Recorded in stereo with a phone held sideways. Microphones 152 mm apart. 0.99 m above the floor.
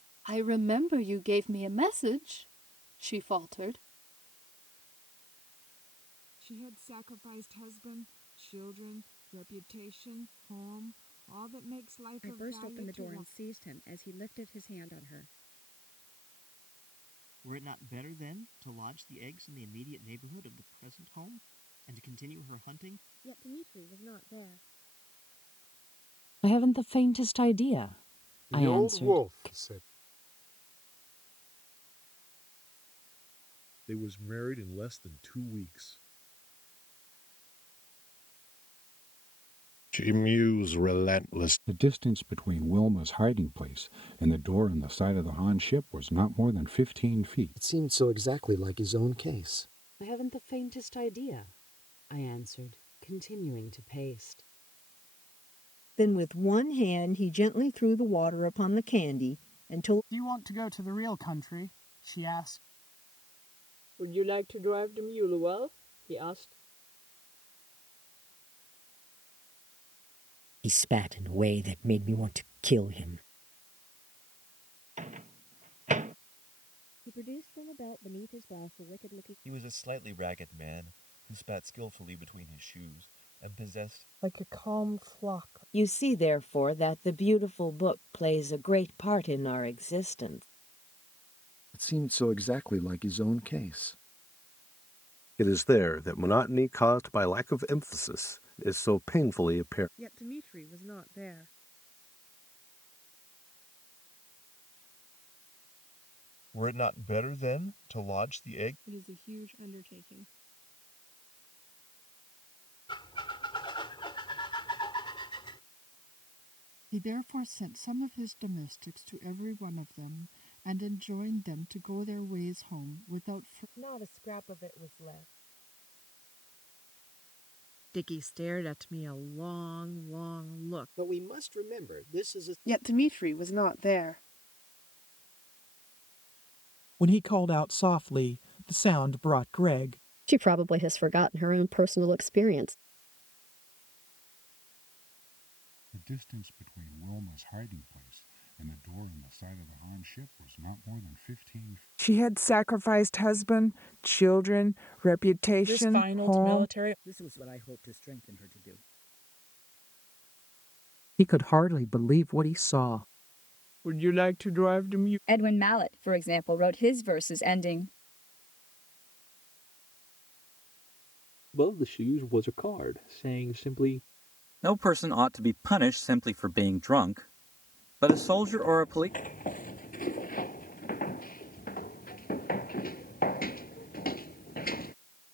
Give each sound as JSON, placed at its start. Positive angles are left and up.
{"t": 0.2, "sound": "a woman speaking", "side_deg": -55}
{"t": 6.4, "sound": "a woman speaking", "side_deg": -40}
{"t": 12.2, "sound": "a woman speaking", "side_deg": 75}
{"t": 17.4, "sound": "a man speaking", "side_deg": -65}
{"t": 23.2, "sound": "a woman speaking", "side_deg": 30}
{"t": 26.4, "sound": "a woman speaking", "side_deg": 40}
{"t": 28.5, "sound": "a man speaking", "side_deg": -25}
{"t": 33.9, "sound": "a man speaking", "side_deg": 0}
{"t": 39.9, "sound": "a man speaking", "side_deg": 65}
{"t": 41.7, "sound": "a man speaking", "side_deg": -40}
{"t": 47.6, "sound": "a man speaking", "side_deg": -35}
{"t": 50.0, "sound": "a woman speaking", "side_deg": 80}
{"t": 56.0, "sound": "a woman speaking", "side_deg": 55}
{"t": 60.1, "sound": "a man speaking", "side_deg": 25}
{"t": 64.0, "sound": "a woman speaking", "side_deg": -40}
{"t": 70.6, "sound": "a man speaking", "side_deg": -55}
{"t": 75.0, "sound": "a microwave", "side_deg": -55}
{"t": 77.1, "sound": "a woman speaking", "side_deg": 85}
{"t": 79.5, "sound": "a man speaking", "side_deg": -65}
{"t": 84.2, "sound": "a woman speaking", "side_deg": -25}
{"t": 85.7, "sound": "a woman speaking", "side_deg": 50}
{"t": 91.7, "sound": "a man speaking", "side_deg": 10}
{"t": 95.4, "sound": "a man speaking", "side_deg": 20}
{"t": 100.0, "sound": "a woman speaking", "side_deg": 5}
{"t": 106.5, "sound": "a man speaking", "side_deg": 55}
{"t": 108.9, "sound": "a woman speaking", "side_deg": -55}
{"t": 112.9, "sound": "a squeak", "side_deg": 35}
{"t": 116.9, "sound": "a woman speaking", "side_deg": -65}
{"t": 123.8, "sound": "a woman speaking", "side_deg": 55}
{"t": 127.9, "sound": "a woman speaking", "side_deg": -5}
{"t": 131.0, "sound": "a man speaking", "side_deg": -60}
{"t": 132.7, "sound": "a woman speaking", "side_deg": 65}
{"t": 137.0, "sound": "a man speaking", "side_deg": 35}
{"t": 140.3, "sound": "a woman speaking", "side_deg": -55}
{"t": 145.9, "sound": "a man speaking", "side_deg": -75}
{"t": 152.0, "sound": "a woman speaking", "side_deg": 15}
{"t": 155.7, "sound": "a woman speaking", "side_deg": -75}
{"t": 157.1, "sound": "a man speaking", "side_deg": 15}
{"t": 161.2, "sound": "a woman speaking", "side_deg": 15}
{"t": 163.8, "sound": "a woman speaking", "side_deg": 0}
{"t": 165.3, "sound": "a woman speaking", "side_deg": 60}
{"t": 171.5, "sound": "a man speaking", "side_deg": 65}
{"t": 174.6, "sound": "a man speaking", "side_deg": -20}
{"t": 178.1, "sound": "footsteps", "side_deg": 50}